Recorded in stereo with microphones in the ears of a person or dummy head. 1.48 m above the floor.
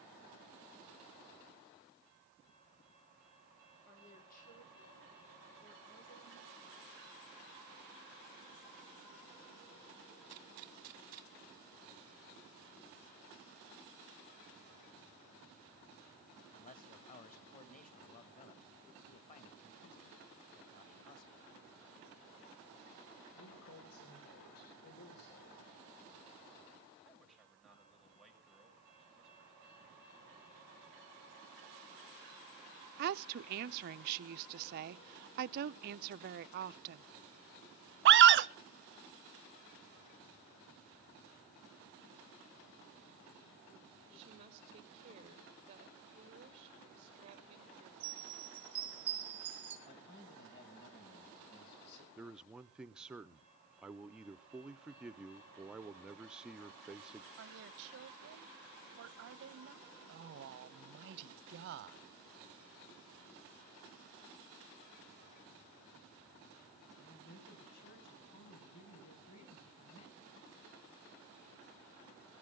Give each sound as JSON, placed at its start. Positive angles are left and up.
{"t": 3.9, "sound": "a woman speaking", "side_deg": 50, "distance_m": 7.0}
{"t": 10.3, "sound": "a gunshot", "side_deg": -55, "distance_m": 1.9}
{"t": 16.5, "sound": "a man speaking", "side_deg": 45, "distance_m": 2.0}
{"t": 23.4, "sound": "a man speaking", "side_deg": 85, "distance_m": 6.5}
{"t": 27.1, "sound": "a man speaking", "side_deg": 0, "distance_m": 8.5}
{"t": 33.0, "sound": "a woman speaking", "side_deg": -55, "distance_m": 0.8}
{"t": 38.0, "sound": "a scream", "side_deg": -55, "distance_m": 0.6}
{"t": 44.0, "sound": "a woman speaking", "side_deg": -35, "distance_m": 5.0}
{"t": 48.0, "sound": "a chime", "side_deg": -10, "distance_m": 3.0}
{"t": 49.9, "sound": "a man speaking", "side_deg": 60, "distance_m": 6.5}
{"t": 52.2, "sound": "a man speaking", "side_deg": -5, "distance_m": 0.5}
{"t": 57.4, "sound": "a woman speaking", "side_deg": -70, "distance_m": 1.0}
{"t": 60.1, "sound": "a man speaking", "side_deg": -65, "distance_m": 1.3}
{"t": 67.0, "sound": "a woman speaking", "side_deg": 50, "distance_m": 5.5}